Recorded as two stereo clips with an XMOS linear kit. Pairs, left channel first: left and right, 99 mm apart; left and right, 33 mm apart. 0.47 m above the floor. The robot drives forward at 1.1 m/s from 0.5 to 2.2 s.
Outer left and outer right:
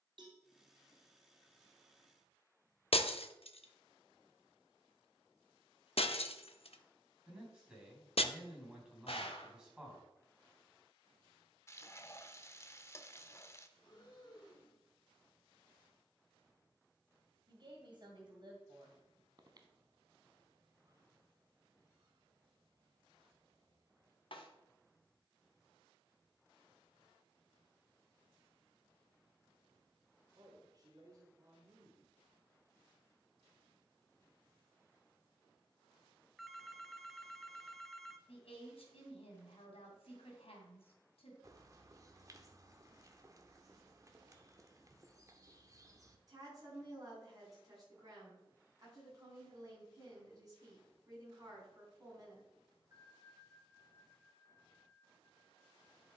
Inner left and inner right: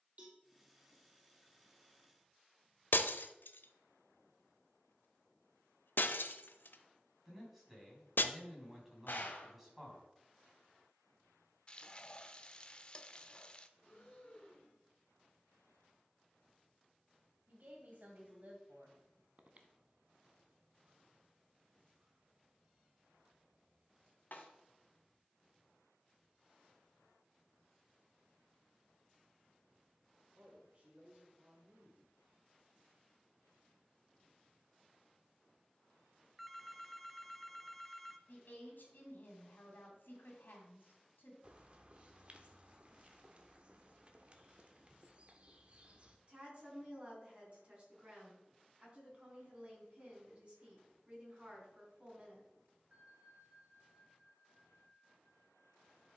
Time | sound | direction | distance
0.2 | a cowbell | 55° right (ahead or behind) | 2.5 m
2.9 | breaking glass | 75° left (ahead or behind) | 0.6 m
7.2 | a man speaking | 10° right (ahead or behind) | 4 m
9.1 | a gunshot | 80° left | 1.3 m
11.7 | frying | 25° left (ahead or behind) | 0.6 m
13.8 | breathing | 45° left (ahead or behind) | 2.5 m
17.5 | a woman speaking | 50° right (ahead or behind) | 2.5 m
19.4 | breathing | 45° right (ahead or behind) | 0.9 m
24.3 | a snare drum | 65° left (ahead or behind) | 1.5 m
30.4 | a man speaking | 40° right (ahead or behind) | 1.4 m
36.4 | a phone ringing | centre (ahead or behind) | 0.5 m
38.3 | a woman speaking | 75° left (ahead or behind) | 2.5 m
41.4 | a bird | 35° right (ahead or behind) | 0.9 m
46.3 | a woman speaking | 40° right (ahead or behind) | 4 m
52.9 | a bell | 35° right (ahead or behind) | 4 m